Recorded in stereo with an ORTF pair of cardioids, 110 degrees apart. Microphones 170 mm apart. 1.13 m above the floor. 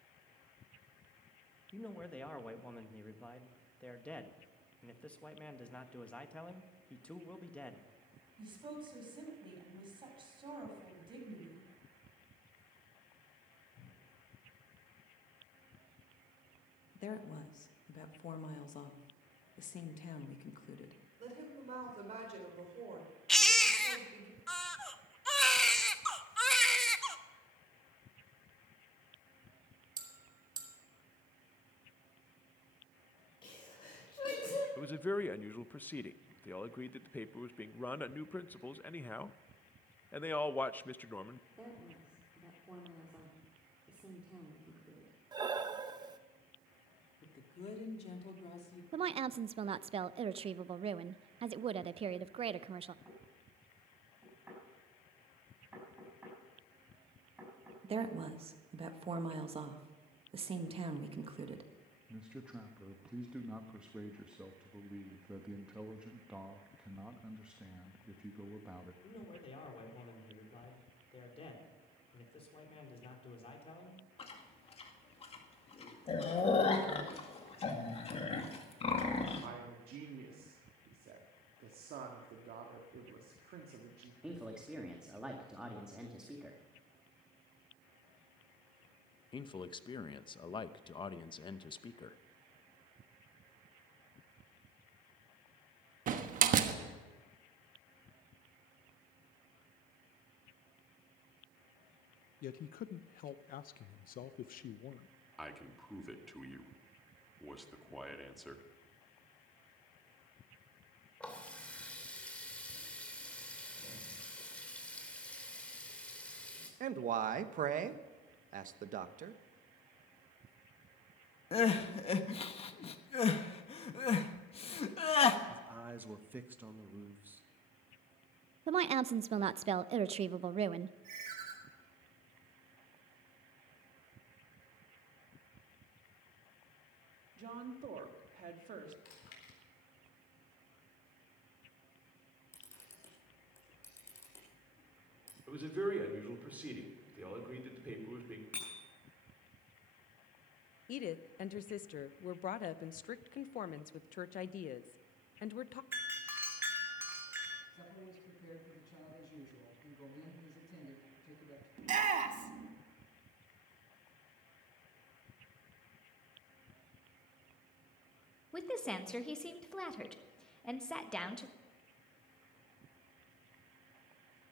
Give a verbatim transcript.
You know where they are, white woman, he replied. They are dead, and if this white man does not do as I tell him, he too will be dead. You spoke so simply and with such sorrowful dignity. There it was, about four miles off, the same town we concluded. Let him come out the magic of the horde. It was a very unusual proceeding. They all agreed that the paper was being run on new principles anyhow, and they all watched Mister Norman. That was about four miles off, the same town we concluded. With the good and gentle Drosy. But my absence will not spell irretrievable ruin, as it would at a period of greater commercial. There it was, about four miles off, the same town we concluded. Mister Trapper, please do not persuade yourself to believe that the intelligent dog cannot understand if you go about it. You know where they are, white woman, he replied. They are dead, and if this white man does not do as I tell him... I am genius, he said, the son of the daughter of Iblis, prince of the G. Painful experience, alike to audience and to speaker. Painful experience, alike to audience and to speaker. Yet he couldn't help asking himself if she weren't. I can prove it to you, was the quiet answer. And why, pray? Asked the doctor. His eyes were fixed on the roofs. But my absence will not spell irretrievable ruin. John Thorpe had first. It was a very unusual proceeding. They all agreed that the paper was being... Edith and her sister were brought up in strict conformance with church ideas, and were taught... Supper was prepared for the child as usual, and Goldman and his attendant took it up to... Ass! With this answer, he seemed flattered, and sat down to...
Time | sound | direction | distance
1.7 | a man speaking | 5° left | 1.4 m
8.4 | a woman speaking | 30° right | 6 m
13.8 | a cupboard door | 65° left | 7.5 m
16.9 | a woman speaking | 50° left | 1.6 m
21.2 | a woman speaking | 45° right | 3.5 m
23.3 | a baby crying | straight ahead | 1.0 m
30.0 | a bell | 25° right | 2 m
33.4 | a sneeze | 30° left | 4.5 m
34.8 | a man speaking | 10° left | 0.6 m
41.5 | a woman speaking | 10° right | 2.5 m
45.3 | breathing | 25° right | 0.9 m
47.2 | a woman speaking | 40° left | 2.5 m
48.9 | a woman speaking | 35° right | 0.5 m
53.0 | knocking | 10° right | 6.5 m
57.8 | a woman speaking | 35° right | 1.8 m
62.1 | a man speaking | 5° right | 1.2 m
69.0 | a man speaking | 35° left | 4 m
74.2 | chewing | 35° left | 2 m
79.4 | a man speaking | 65° right | 1.9 m
84.2 | a man speaking | 5° right | 2 m
89.3 | a man speaking | 30° left | 0.8 m
96.1 | a door slam | 50° right | 1.3 m
102.4 | a man speaking | 60° left | 0.6 m
105.4 | a man speaking | straight ahead | 1.9 m
111.2 | a running tap | 5° left | 3 m
116.8 | a man speaking | 55° right | 1.0 m
121.5 | crying | 35° left | 1.1 m
125.5 | a man speaking | 10° right | 1.2 m
128.7 | a woman speaking | 40° right | 0.5 m
131.0 | a ringtone | 55° right | 5.5 m
137.4 | a woman speaking | 50° right | 2 m
139.1 | chewing | 65° left | 4 m
142.5 | a camera shutter | 15° left | 6 m
145.5 | a man speaking | 10° right | 4 m
148.5 | a bicycle bell | 10° left | 8 m
150.9 | a woman speaking | 55° left | 0.7 m
155.9 | a doorbell | 15° right | 2 m
157.7 | a man speaking | 20° left | 8.5 m
161.8 | a shout | 50° right | 2 m
168.5 | a woman speaking | 5° left | 1.3 m